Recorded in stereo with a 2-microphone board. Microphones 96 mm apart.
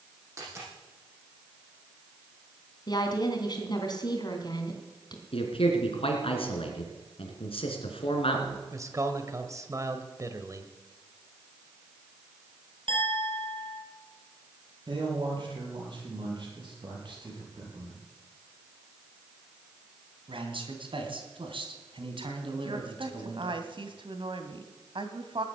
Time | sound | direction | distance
0.4 | a dropped coin | 30° right (ahead or behind) | 7 m
2.9 | a woman speaking | 45° left (ahead or behind) | 3 m
5.3 | a man speaking | 75° left (ahead or behind) | 3.5 m
8.7 | a man speaking | 35° right (ahead or behind) | 1.5 m
12.9 | a clink | 65° right (ahead or behind) | 4.5 m
14.9 | a man speaking | 50° right (ahead or behind) | 7.5 m
20.3 | a man speaking | 65° right (ahead or behind) | 3 m
22.6 | a woman speaking | 60° right (ahead or behind) | 1.9 m